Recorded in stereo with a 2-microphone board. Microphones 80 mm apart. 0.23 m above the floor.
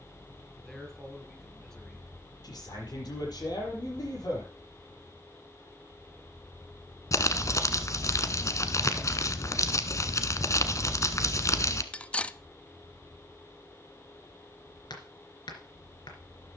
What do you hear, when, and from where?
0.6 s a man speaking: 5° left (ahead or behind), 4 m
2.4 s a man speaking: 60° left (ahead or behind), 7.5 m
7.1 s crumpling: 45° left (ahead or behind), 1.0 m
11.9 s cutlery clinking: 15° left (ahead or behind), 0.5 m
14.9 s hammering: 70° left (ahead or behind), 3 m